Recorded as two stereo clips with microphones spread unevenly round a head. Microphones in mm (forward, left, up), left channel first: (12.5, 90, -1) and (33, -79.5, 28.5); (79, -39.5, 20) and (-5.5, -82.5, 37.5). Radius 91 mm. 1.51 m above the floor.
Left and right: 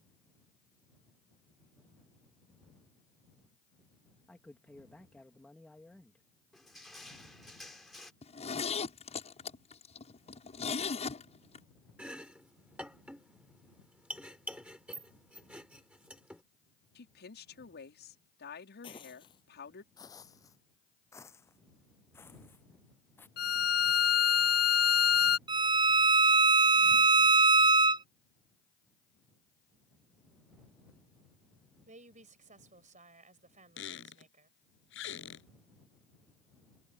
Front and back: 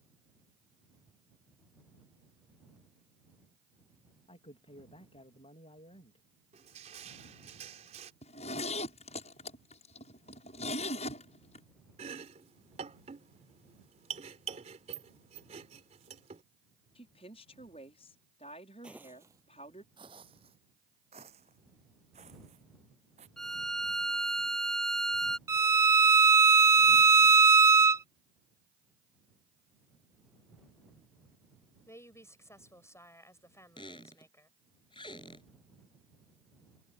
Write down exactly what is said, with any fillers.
I could pay her back out of the money I earned. She pinched her waist, dyed her hair, powdered... May you be successful, sire, as the family maker.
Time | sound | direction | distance
4.3 | a man speaking | 10° left | ?
6.5 | crushing | 170° right | ?
8.2 | a zipper | 45° left | ?
12.0 | chopping | 165° right | ?
16.9 | a woman speaking | 70° left | ?
18.8 | footsteps | 150° left | ?
23.4 | a violin | 125° left | ?
25.5 | a violin | 125° right | ?
31.9 | a woman speaking | 35° right | ?
33.8 | a squeak | 95° left | ?